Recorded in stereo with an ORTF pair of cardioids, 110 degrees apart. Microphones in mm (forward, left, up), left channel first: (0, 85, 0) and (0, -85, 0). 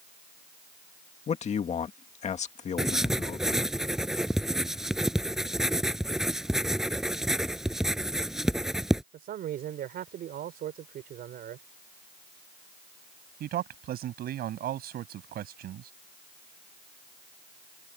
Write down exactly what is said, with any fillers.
"What do you want?" asked the old man. For some reason, there have to be all sorts of creatures on the earth. He talked pleasantly on all sorts of questions.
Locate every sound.
1.3 s a man speaking: 45° left
2.8 s writing: straight ahead
9.1 s a man speaking: 60° right
13.4 s a man speaking: 65° right